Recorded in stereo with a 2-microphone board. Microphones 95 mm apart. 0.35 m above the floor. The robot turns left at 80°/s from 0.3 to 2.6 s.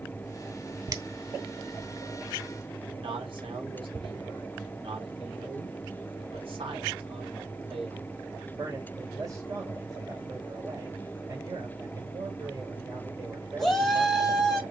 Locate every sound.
0.9 s a finger snap: 35° right (ahead or behind), 1.1 m; by 1.0 s 40° right (ahead or behind), 1.1 m
3.0 s a man speaking: 70° right (ahead or behind), 2.5 m
8.6 s a man speaking: 40° right (ahead or behind), 1.6 m
13.6 s a shout: centre (ahead or behind), 2.5 m